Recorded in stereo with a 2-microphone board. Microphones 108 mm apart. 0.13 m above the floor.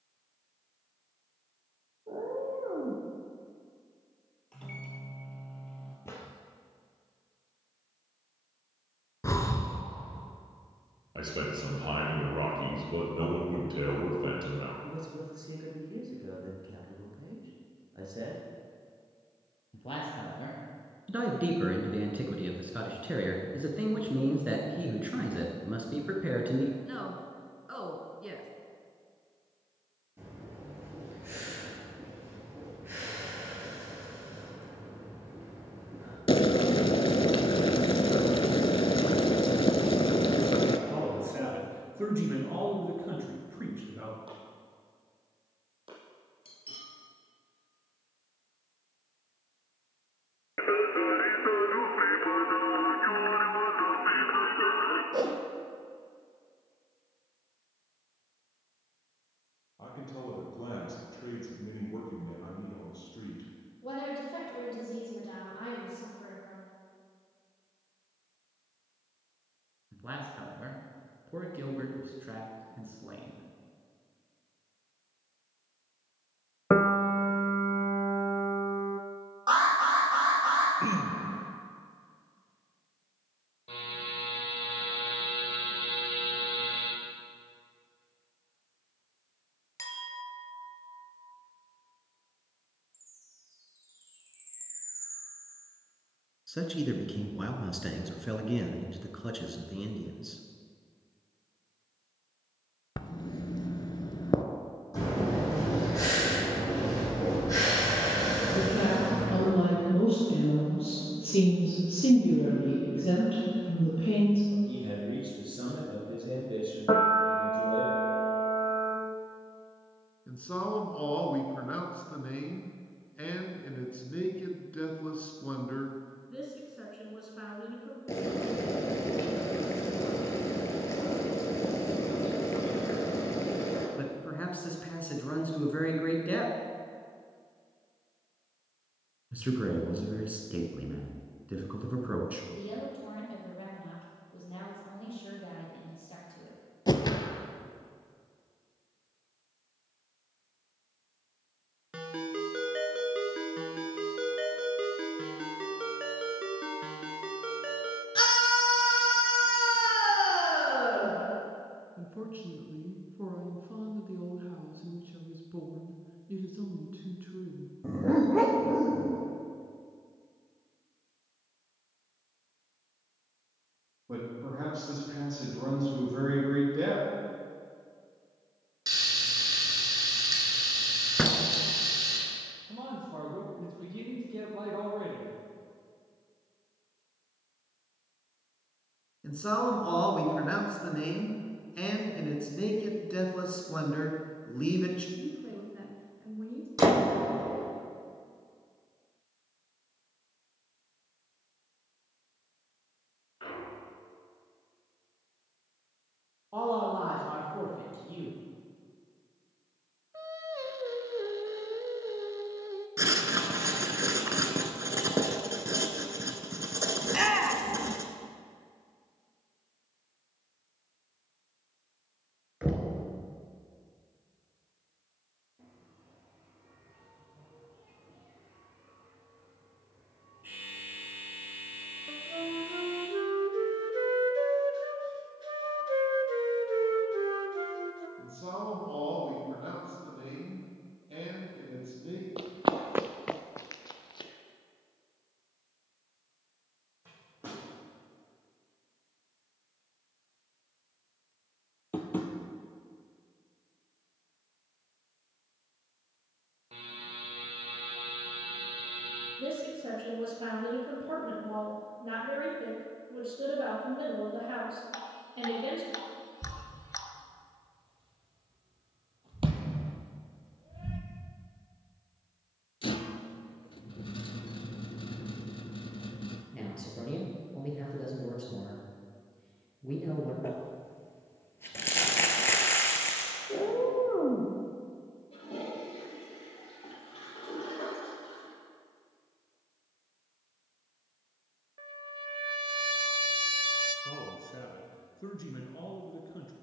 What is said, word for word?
I spent some time in the Rockies, but no one would tell what Phantom Mountain. You must have looked sick of me years ago, then, Captain Littlepage, I said. Weiss, however, To dive deeper into the antiquity of the Scottish Terrier is a thing which means that he who tries it must be prepared to meet. No. Oh, yes. Following Sabbath, clergymen all over the country preached about I can tell at a glance the trades of many working men I meet on the street. Whether a defect or a disease, madame, I am a sufferer from. At last, however, poor Gilbert was trapped and slain. Such either became wild mustangs or fell again into the clutches of the Indians. The cat, unlike most animals, seems singularly exempt from the pains. He had reached the summit of his ambition and enjoyed it. In solemn awe we pronounce the name, and in its naked, deathless splendor. This exception was found in a com- But perhaps this passage runs to a very great depth. Mister Gray was a very stately man, difficult of approach. The yellow torrent of the Rappahannock was now its only sure guide, and he stuck to it. Unfortunately, for I am fond of the old house in which I was born, it is only too true. But perhaps this passage runs to a very great depth. Come on, Fargo. It's beginning to get light already. In solemn awe we pronounce the name, and in its naked, deathless splendor, leave it. Ch- you play with that, and when you... All our lives are forfeit to you. In solemn awe we pronounce the name, and in its naked... This exception was found in a compartment wall, not very thick, which stood about the middle of the house, and against... Now, Sophronia, only half a dozen words more. We know what... Following Sabbath, clergymen all over the country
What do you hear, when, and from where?
2.1 s a cat meowing: 55° right (ahead or behind), 2.5 m
4.5 s a microwave: 10° left (ahead or behind), 2 m
6.0 s a drawer: 25° left (ahead or behind), 1.7 m
9.2 s breathing: 30° left (ahead or behind), 0.7 m
11.2 s a man speaking: 45° right (ahead or behind), 2.5 m
14.8 s a man speaking: 40° right (ahead or behind), 2.5 m
19.7 s a man speaking: 55° left (ahead or behind), 2.5 m
21.1 s a man speaking: 15° right (ahead or behind), 1.5 m
26.8 s a woman speaking: 5° right (ahead or behind), 1.2 m
30.2 s breathing: 20° right (ahead or behind), 3 m
36.3 s boiling: 55° left (ahead or behind), 0.5 m
40.9 s a man speaking: 20° right (ahead or behind), 2.5 m
44.3 s chopping: 55° right (ahead or behind), 3 m
46.5 s cutlery clinking: 60° left (ahead or behind), 1.7 m
50.6 s singing: 35° left (ahead or behind), 0.5 m
55.1 s a whoosh: 45° right (ahead or behind), 0.9 m
59.8 s a man speaking: 40° left (ahead or behind), 2.5 m
63.8 s a woman speaking: 50° left (ahead or behind), 3.5 m
69.9 s a man speaking: 20° right (ahead or behind), 1.8 m
76.7 s a piano: 20° left (ahead or behind), 0.6 m
79.5 s an alarm: 45° right (ahead or behind), 4 m
80.8 s throat clearing: 30° right (ahead or behind), 0.7 m
83.7 s a buzzer: 75° left (ahead or behind), 4 m
89.8 s a clink: 25° left (ahead or behind), 1.1 m
92.9 s a chime: 30° left (ahead or behind), 2.5 m
96.5 s a man speaking: centre (ahead or behind), 1.2 m
103.0 s writing: 40° left (ahead or behind), 0.5 m
104.9 s breathing: 30° left (ahead or behind), 4 m
108.5 s a woman speaking: 60° left (ahead or behind), 2.5 m
114.6 s a man speaking: 50° right (ahead or behind), 2.5 m
116.9 s a piano: 40° left (ahead or behind), 3.5 m
120.3 s a man speaking: 15° left (ahead or behind), 1.1 m
126.3 s a woman speaking: 5° right (ahead or behind), 1.7 m
128.1 s boiling: 25° left (ahead or behind), 1.5 m
134.0 s a man speaking: 15° left (ahead or behind), 1.3 m
139.3 s a man speaking: 15° right (ahead or behind), 1.4 m
142.5 s a woman speaking: 60° left (ahead or behind), 3 m
146.9 s a whoosh: 40° left (ahead or behind), 0.5 m
151.9 s a ringtone: 10° right (ahead or behind), 1.0 m
158.2 s a scream: 50° left (ahead or behind), 2 m
162.0 s a woman speaking: 20° right (ahead or behind), 1.4 m
167.8 s a dog barking: centre (ahead or behind), 2 m
174.1 s a man speaking: 30° right (ahead or behind), 4 m
178.9 s frying: 35° right (ahead or behind), 1.6 m
181.2 s a door slam: 5° left (ahead or behind), 1.1 m
182.7 s a man speaking: 40° right (ahead or behind), 3.5 m
189.2 s a man speaking: 10° left (ahead or behind), 1.4 m
195.2 s a woman speaking: 25° right (ahead or behind), 2 m
196.8 s a door slam: 35° right (ahead or behind), 3.5 m
203.4 s a clunk: 45° left (ahead or behind), 1.1 m
206.5 s a man speaking: 20° right (ahead or behind), 3 m
210.1 s singing: 30° right (ahead or behind), 0.5 m
213.0 s writing: 30° right (ahead or behind), 0.8 m
217.0 s a shout: 5° right (ahead or behind), 1.0 m
222.6 s knocking: 15° right (ahead or behind), 1.7 m
225.6 s a bell: 20° right (ahead or behind), 1.8 m
232.1 s a flute: 50° right (ahead or behind), 0.8 m
238.2 s a man speaking: 65° right (ahead or behind), 3.5 m
242.4 s running footsteps: 65° right (ahead or behind), 0.7 m; by 244.3 s 45° left (ahead or behind), 1.3 m
247.1 s a microwave: 20° right (ahead or behind), 4.5 m
251.9 s tapping: 20° left (ahead or behind), 1.2 m
256.7 s a buzzer: 80° right, 2 m
259.4 s a woman speaking: 55° right (ahead or behind), 3 m
264.9 s dripping: 35° left (ahead or behind), 0.7 m
266.4 s a thud: 55° right (ahead or behind), 1.6 m
272.8 s a rattle: 55° left (ahead or behind), 0.6 m
276.5 s a man speaking: 10° left (ahead or behind), 3 m
280.4 s crumpling: 20° left (ahead or behind), 1.1 m
283.5 s a cat meowing: 30° left (ahead or behind), 2.0 m
285.3 s a toilet flushing: 60° left (ahead or behind), 4 m
291.8 s a trumpet: 55° right (ahead or behind), 0.8 m
294.1 s a man speaking: 40° left (ahead or behind), 1.4 m